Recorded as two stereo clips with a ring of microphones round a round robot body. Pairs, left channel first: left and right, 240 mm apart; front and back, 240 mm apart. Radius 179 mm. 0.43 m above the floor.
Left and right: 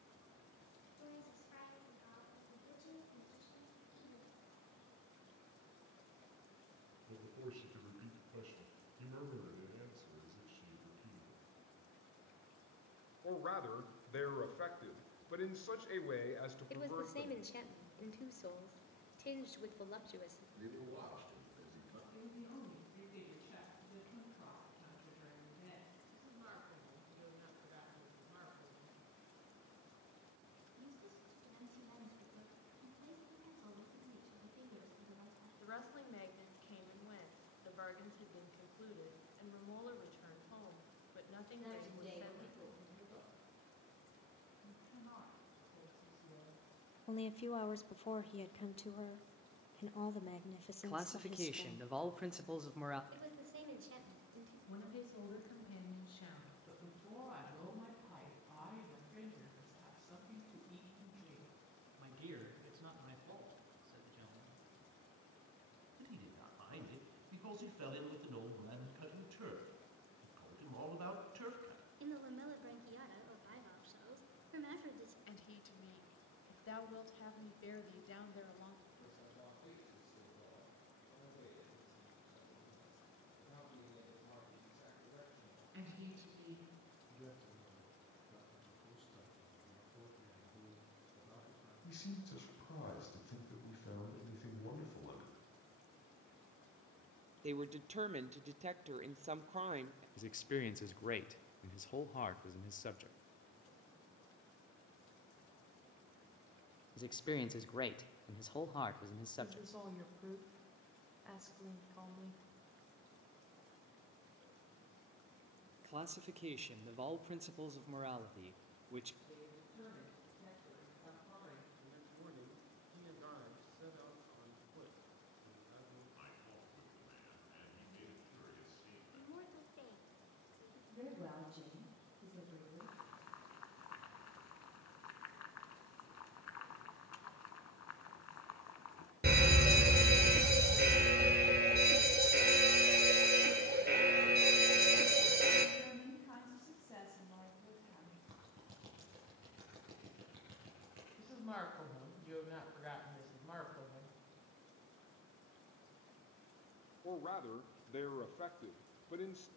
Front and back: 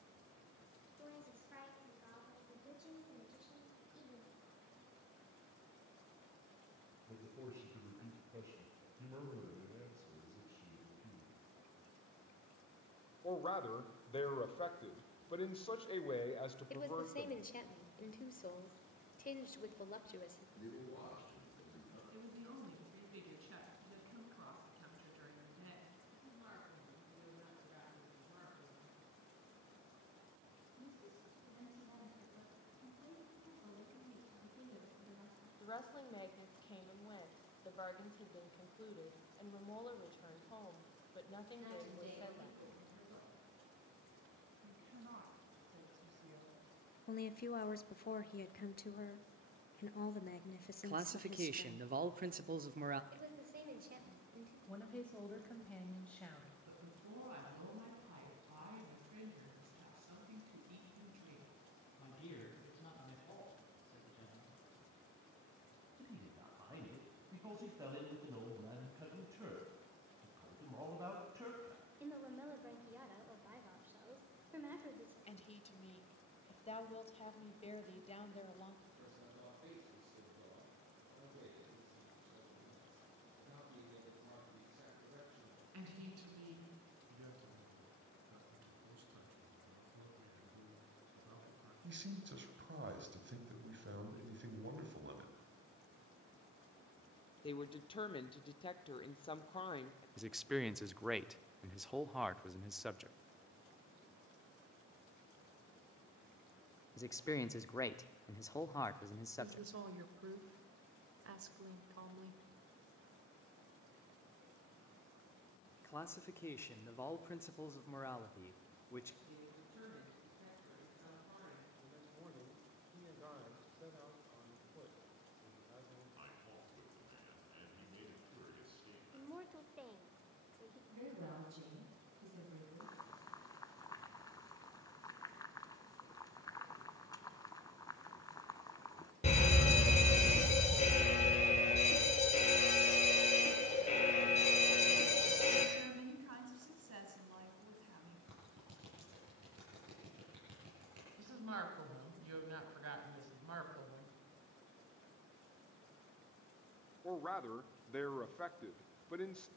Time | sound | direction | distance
1.0 | a woman speaking | 100° left | 8 m
7.1 | a man speaking | 100° right | 3 m
13.2 | a man speaking | 65° left | 2.5 m
16.7 | a woman speaking | 50° left | 2 m
20.6 | a man speaking | 65° right | 7 m
22.1 | a woman speaking | 155° left | 5 m
26.1 | a woman speaking | 100° right | 6.5 m
30.8 | a woman speaking | 100° right | 5 m
35.6 | a woman speaking | 70° left | 3 m
41.6 | a woman speaking | straight behind | 8 m
44.6 | a woman speaking | 140° left | 4 m
47.1 | a woman speaking | 35° left | 1.2 m
50.8 | a man speaking | 175° right | 1.0 m
53.1 | a woman speaking | 125° right | 2.0 m
54.7 | a woman speaking | 85° left | 3 m
56.7 | a woman speaking | straight behind | 7.5 m
62.0 | a man speaking | 75° right | 5.5 m
66.0 | a man speaking | 100° right | 3.5 m
72.0 | a woman speaking | 100° right | 2.0 m
75.3 | a woman speaking | 65° left | 2.5 m
78.9 | a man speaking | 145° left | 9 m
85.7 | a woman speaking | 145° right | 5.5 m
87.1 | a man speaking | straight behind | 5 m
91.8 | a man speaking | 145° left | 3.5 m
97.4 | a woman speaking | 55° right | 0.9 m
100.2 | a man speaking | 95° left | 0.9 m
107.0 | a man speaking | 55° left | 1.1 m
109.4 | a woman speaking | straight behind | 1.9 m
115.8 | a man speaking | 70° right | 1.0 m
119.2 | a woman speaking | 165° left | 8 m
121.8 | a man speaking | 95° right | 2.5 m
126.2 | a man speaking | 115° left | 7 m
129.1 | a woman speaking | 95° left | 1.7 m
130.9 | a woman speaking | 165° right | 9.5 m
132.8 | boiling | 75° left | 1.5 m
139.2 | a fire alarm | 60° right | 3 m
145.8 | a woman speaking | 170° left | 4.5 m
148.3 | a clap | 140° right | 8.5 m
151.2 | a woman speaking | straight behind | 3.5 m
157.0 | a man speaking | 80° left | 1.2 m